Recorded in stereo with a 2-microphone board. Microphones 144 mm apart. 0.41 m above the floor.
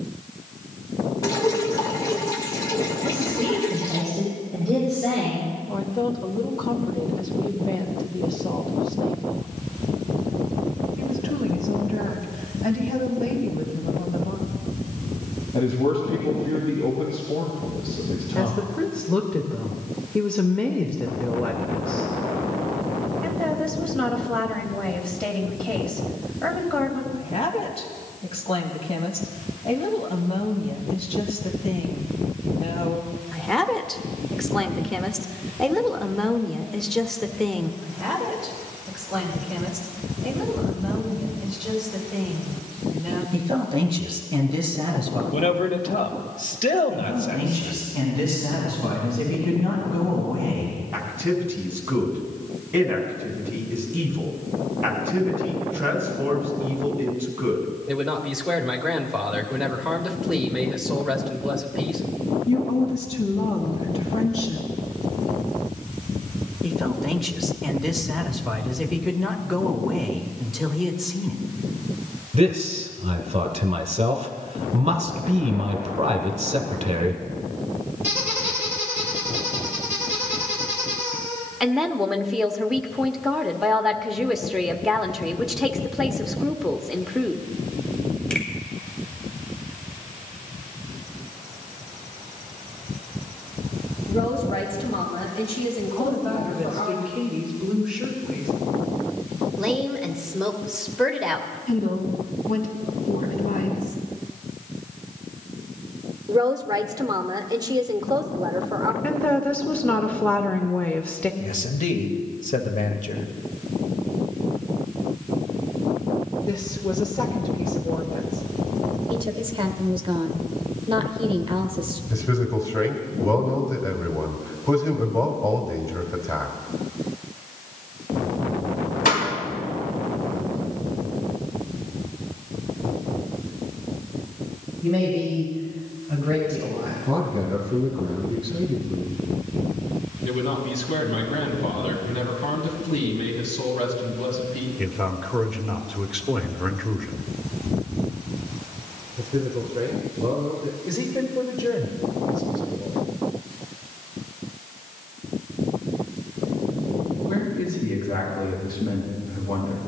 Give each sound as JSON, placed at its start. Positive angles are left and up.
{"t": 1.2, "sound": "dripping", "side_deg": 25, "distance_m": 1.8}
{"t": 3.0, "sound": "a woman speaking", "side_deg": 0, "distance_m": 6.5}
{"t": 5.7, "sound": "a woman speaking", "side_deg": 30, "distance_m": 1.6}
{"t": 11.0, "sound": "a woman speaking", "side_deg": 55, "distance_m": 2.5}
{"t": 15.5, "sound": "a man speaking", "side_deg": 40, "distance_m": 2.5}
{"t": 18.4, "sound": "a woman speaking", "side_deg": 10, "distance_m": 1.0}
{"t": 23.2, "sound": "a woman speaking", "side_deg": 5, "distance_m": 2.0}
{"t": 27.1, "sound": "a woman speaking", "side_deg": 40, "distance_m": 2.0}
{"t": 33.3, "sound": "a woman speaking", "side_deg": 5, "distance_m": 0.9}
{"t": 37.8, "sound": "a woman speaking", "side_deg": -5, "distance_m": 5.0}
{"t": 43.3, "sound": "a man speaking", "side_deg": -35, "distance_m": 2.5}
{"t": 45.3, "sound": "a man speaking", "side_deg": 60, "distance_m": 1.4}
{"t": 46.9, "sound": "a man speaking", "side_deg": 25, "distance_m": 3.5}
{"t": 50.9, "sound": "a man speaking", "side_deg": -15, "distance_m": 3.5}
{"t": 57.9, "sound": "a man speaking", "side_deg": -5, "distance_m": 1.4}
{"t": 62.5, "sound": "a woman speaking", "side_deg": 55, "distance_m": 1.8}
{"t": 66.6, "sound": "a man speaking", "side_deg": 0, "distance_m": 1.3}
{"t": 72.3, "sound": "a man speaking", "side_deg": -45, "distance_m": 1.2}
{"t": 78.0, "sound": "a squeak", "side_deg": -15, "distance_m": 4.0}
{"t": 81.6, "sound": "a woman speaking", "side_deg": -5, "distance_m": 0.8}
{"t": 88.3, "sound": "a finger snap", "side_deg": 5, "distance_m": 2.5}
{"t": 94.1, "sound": "a woman speaking", "side_deg": 35, "distance_m": 3.0}
{"t": 96.0, "sound": "a woman speaking", "side_deg": -5, "distance_m": 3.5}
{"t": 99.6, "sound": "a woman speaking", "side_deg": -5, "distance_m": 1.4}
{"t": 101.7, "sound": "a woman speaking", "side_deg": 70, "distance_m": 2.5}
{"t": 106.3, "sound": "a woman speaking", "side_deg": -25, "distance_m": 0.8}
{"t": 109.0, "sound": "a woman speaking", "side_deg": 10, "distance_m": 0.8}
{"t": 111.4, "sound": "a man speaking", "side_deg": 55, "distance_m": 1.3}
{"t": 116.5, "sound": "a woman speaking", "side_deg": 25, "distance_m": 1.3}
{"t": 119.1, "sound": "a woman speaking", "side_deg": -35, "distance_m": 1.0}
{"t": 122.1, "sound": "a man speaking", "side_deg": 25, "distance_m": 1.8}
{"t": 129.1, "sound": "a pop", "side_deg": 65, "distance_m": 3.5}
{"t": 134.8, "sound": "a man speaking", "side_deg": -15, "distance_m": 5.0}
{"t": 137.1, "sound": "a man speaking", "side_deg": -30, "distance_m": 3.5}
{"t": 140.2, "sound": "a man speaking", "side_deg": 50, "distance_m": 3.5}
{"t": 144.8, "sound": "a man speaking", "side_deg": -5, "distance_m": 1.3}
{"t": 149.2, "sound": "a man speaking", "side_deg": -35, "distance_m": 1.7}
{"t": 150.8, "sound": "a man speaking", "side_deg": 30, "distance_m": 2.0}
{"t": 157.3, "sound": "a man speaking", "side_deg": 30, "distance_m": 6.0}